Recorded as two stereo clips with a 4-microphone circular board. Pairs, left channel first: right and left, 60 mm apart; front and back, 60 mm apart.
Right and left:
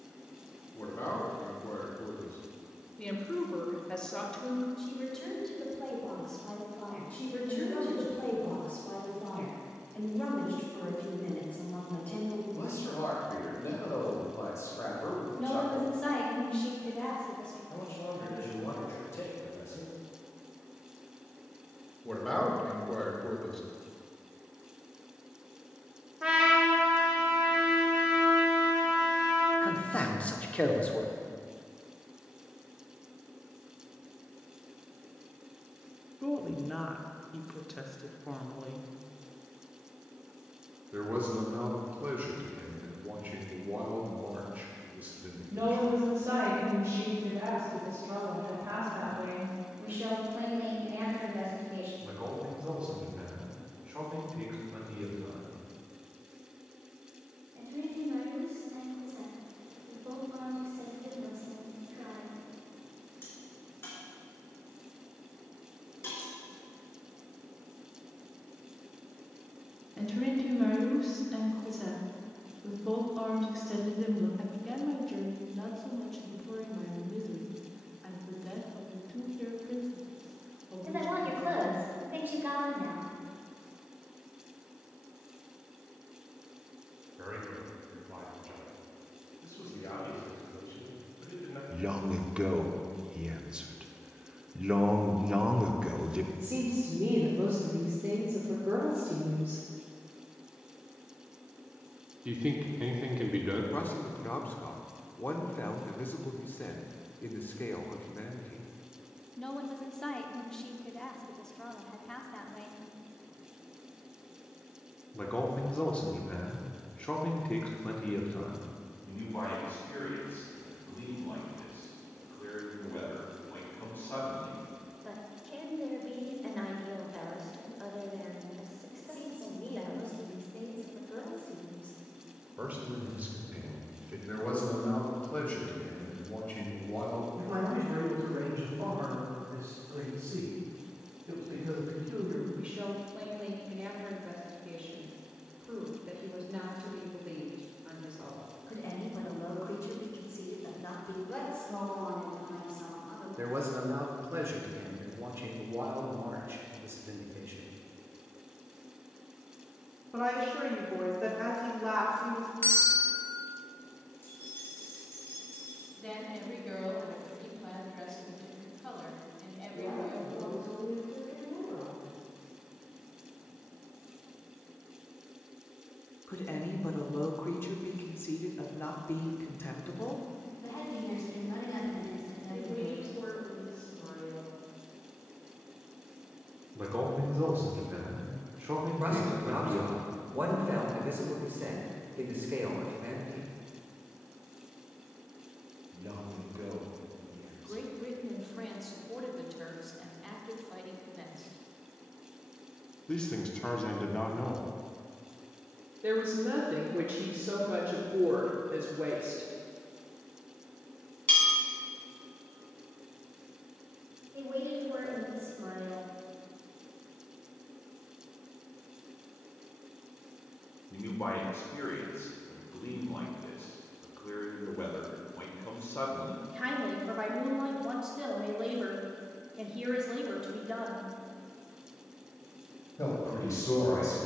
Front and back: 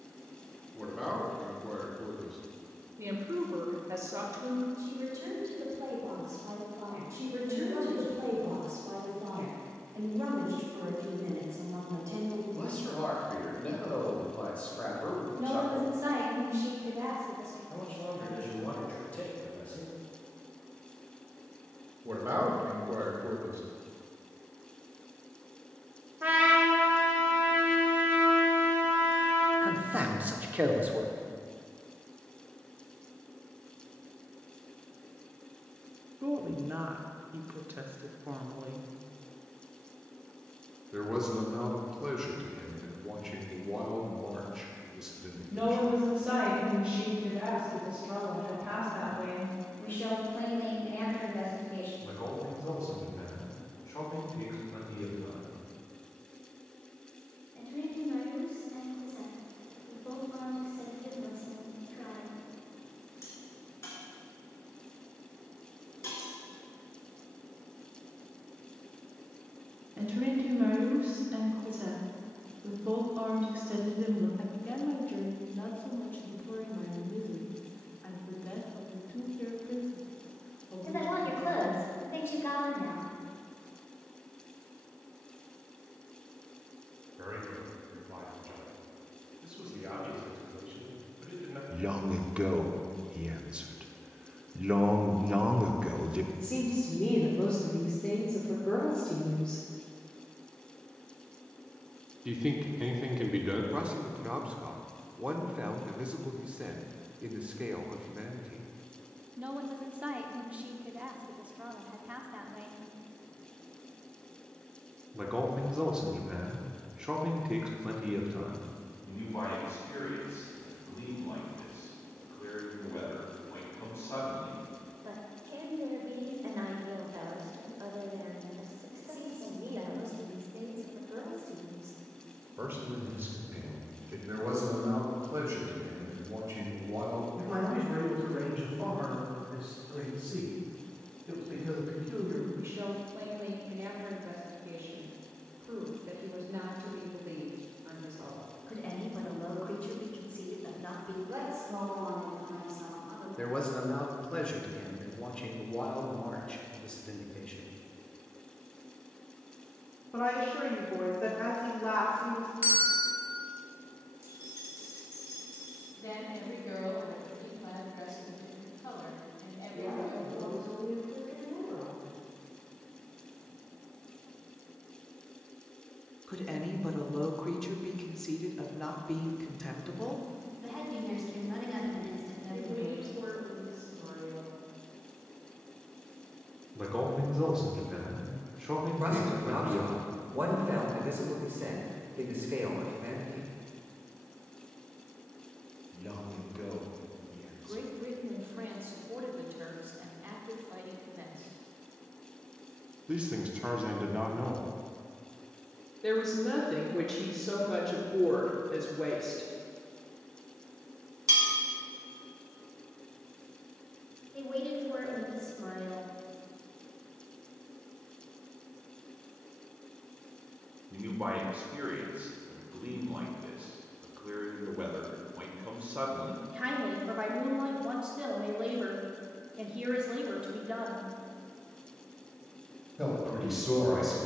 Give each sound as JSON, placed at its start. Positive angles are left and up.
{"t": 0.8, "sound": "a man speaking", "azimuth_deg": -90, "distance_m": 1.8}
{"t": 3.0, "sound": "a woman speaking", "azimuth_deg": -160, "distance_m": 1.3}
{"t": 4.8, "sound": "a woman speaking", "azimuth_deg": -170, "distance_m": 3.0}
{"t": 7.1, "sound": "a woman speaking", "azimuth_deg": -150, "distance_m": 3.5}
{"t": 12.5, "sound": "a man speaking", "azimuth_deg": -65, "distance_m": 3.0}
{"t": 15.4, "sound": "a woman speaking", "azimuth_deg": -160, "distance_m": 1.9}
{"t": 17.7, "sound": "a man speaking", "azimuth_deg": -60, "distance_m": 1.7}
{"t": 22.1, "sound": "a man speaking", "azimuth_deg": -175, "distance_m": 1.4}
{"t": 26.2, "sound": "a trumpet", "azimuth_deg": 150, "distance_m": 1.2}
{"t": 29.6, "sound": "a man speaking", "azimuth_deg": -140, "distance_m": 0.8}
{"t": 36.2, "sound": "a woman speaking", "azimuth_deg": -175, "distance_m": 0.7}
{"t": 40.9, "sound": "a man speaking", "azimuth_deg": 105, "distance_m": 1.1}
{"t": 45.5, "sound": "a woman speaking", "azimuth_deg": 110, "distance_m": 2.0}
{"t": 49.8, "sound": "a woman speaking", "azimuth_deg": 45, "distance_m": 1.9}
{"t": 52.0, "sound": "a man speaking", "azimuth_deg": 20, "distance_m": 3.0}
{"t": 57.5, "sound": "a woman speaking", "azimuth_deg": 65, "distance_m": 2.0}
{"t": 63.2, "sound": "a crack", "azimuth_deg": -40, "distance_m": 2.5}
{"t": 70.0, "sound": "a woman speaking", "azimuth_deg": -175, "distance_m": 0.9}
{"t": 74.4, "sound": "a woman speaking", "azimuth_deg": -5, "distance_m": 1.4}
{"t": 80.8, "sound": "a woman speaking", "azimuth_deg": 40, "distance_m": 1.7}
{"t": 87.2, "sound": "a man speaking", "azimuth_deg": 145, "distance_m": 1.6}
{"t": 89.4, "sound": "a man speaking", "azimuth_deg": -105, "distance_m": 2.5}
{"t": 91.7, "sound": "a man speaking", "azimuth_deg": 135, "distance_m": 0.7}
{"t": 96.3, "sound": "a woman speaking", "azimuth_deg": 65, "distance_m": 1.1}
{"t": 102.2, "sound": "a man speaking", "azimuth_deg": 120, "distance_m": 0.8}
{"t": 103.7, "sound": "a man speaking", "azimuth_deg": -120, "distance_m": 0.8}
{"t": 109.4, "sound": "a woman speaking", "azimuth_deg": -155, "distance_m": 0.7}
{"t": 115.1, "sound": "a man speaking", "azimuth_deg": -120, "distance_m": 0.9}
{"t": 119.0, "sound": "a man speaking", "azimuth_deg": -40, "distance_m": 3.5}
{"t": 125.0, "sound": "a woman speaking", "azimuth_deg": 180, "distance_m": 1.6}
{"t": 129.0, "sound": "a woman speaking", "azimuth_deg": -150, "distance_m": 1.8}
{"t": 132.6, "sound": "a man speaking", "azimuth_deg": 140, "distance_m": 1.4}
{"t": 134.3, "sound": "a man speaking", "azimuth_deg": -150, "distance_m": 2.0}
{"t": 137.3, "sound": "a man speaking", "azimuth_deg": 105, "distance_m": 3.0}
{"t": 142.5, "sound": "a woman speaking", "azimuth_deg": 155, "distance_m": 1.4}
{"t": 148.7, "sound": "a woman speaking", "azimuth_deg": -60, "distance_m": 1.8}
{"t": 151.3, "sound": "a woman speaking", "azimuth_deg": -160, "distance_m": 3.5}
{"t": 153.4, "sound": "a man speaking", "azimuth_deg": 70, "distance_m": 0.9}
{"t": 160.1, "sound": "a woman speaking", "azimuth_deg": 10, "distance_m": 1.1}
{"t": 162.6, "sound": "a bell", "azimuth_deg": -135, "distance_m": 1.8}
{"t": 164.2, "sound": "keys jangling", "azimuth_deg": -140, "distance_m": 2.5}
{"t": 166.0, "sound": "a woman speaking", "azimuth_deg": -10, "distance_m": 2.5}
{"t": 169.7, "sound": "a woman speaking", "azimuth_deg": -85, "distance_m": 2.5}
{"t": 176.3, "sound": "a woman speaking", "azimuth_deg": -80, "distance_m": 1.0}
{"t": 180.6, "sound": "a woman speaking", "azimuth_deg": -90, "distance_m": 3.0}
{"t": 182.5, "sound": "a woman speaking", "azimuth_deg": -160, "distance_m": 2.5}
{"t": 186.8, "sound": "a man speaking", "azimuth_deg": 105, "distance_m": 1.1}
{"t": 189.0, "sound": "a man speaking", "azimuth_deg": 135, "distance_m": 1.6}
{"t": 195.9, "sound": "a man speaking", "azimuth_deg": 85, "distance_m": 1.5}
{"t": 197.6, "sound": "a woman speaking", "azimuth_deg": 180, "distance_m": 1.3}
{"t": 203.1, "sound": "a man speaking", "azimuth_deg": -140, "distance_m": 0.9}
{"t": 206.0, "sound": "a woman speaking", "azimuth_deg": 80, "distance_m": 1.0}
{"t": 211.3, "sound": "a bell", "azimuth_deg": -155, "distance_m": 3.5}
{"t": 214.3, "sound": "a woman speaking", "azimuth_deg": 75, "distance_m": 1.9}
{"t": 220.9, "sound": "a man speaking", "azimuth_deg": -120, "distance_m": 1.2}
{"t": 226.4, "sound": "a woman speaking", "azimuth_deg": 145, "distance_m": 1.1}
{"t": 233.0, "sound": "a man speaking", "azimuth_deg": -95, "distance_m": 2.5}